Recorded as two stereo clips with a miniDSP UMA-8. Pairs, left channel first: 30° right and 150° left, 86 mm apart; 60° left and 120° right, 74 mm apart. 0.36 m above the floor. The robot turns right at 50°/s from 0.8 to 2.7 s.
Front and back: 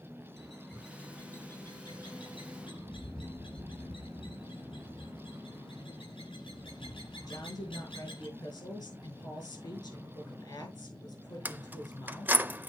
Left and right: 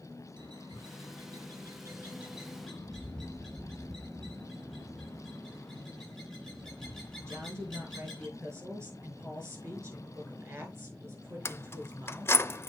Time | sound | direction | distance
0.4 | a bird | 120° right | 4.5 m
7.3 | a woman speaking | 65° right | 6 m
11.4 | keys jangling | 95° left | 0.6 m